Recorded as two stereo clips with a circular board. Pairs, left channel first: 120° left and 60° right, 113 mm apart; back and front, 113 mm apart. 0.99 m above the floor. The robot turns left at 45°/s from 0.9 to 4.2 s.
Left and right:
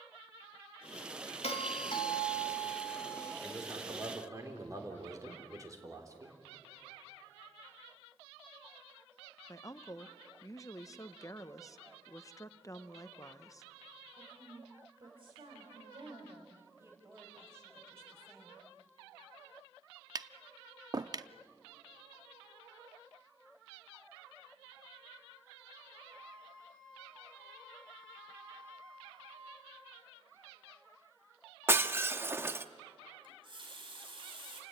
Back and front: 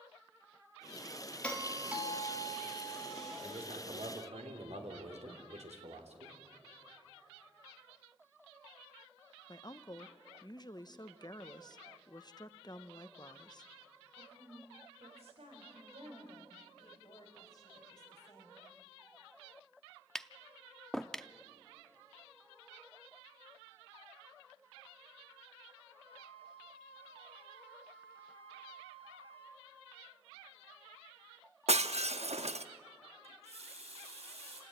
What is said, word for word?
And is not the love of learning the love of wisdom, which is philosophy? My uncle, usually so garrulous, was struck dumb likewise. But still, doing them, the boy question is the same.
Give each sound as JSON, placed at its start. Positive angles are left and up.
{"t": 1.4, "sound": "a doorbell", "azimuth_deg": 100, "distance_m": 3.0}
{"t": 3.4, "sound": "a man speaking", "azimuth_deg": 35, "distance_m": 3.5}
{"t": 9.5, "sound": "a woman speaking", "azimuth_deg": 160, "distance_m": 0.8}
{"t": 14.2, "sound": "a woman speaking", "azimuth_deg": -20, "distance_m": 3.0}
{"t": 16.8, "sound": "a woman speaking", "azimuth_deg": -125, "distance_m": 5.0}
{"t": 20.1, "sound": "tapping", "azimuth_deg": -95, "distance_m": 0.6}
{"t": 26.0, "sound": "a flute", "azimuth_deg": 40, "distance_m": 7.0}
{"t": 31.7, "sound": "breaking glass", "azimuth_deg": 10, "distance_m": 0.8}
{"t": 33.2, "sound": "a running tap", "azimuth_deg": -15, "distance_m": 4.0}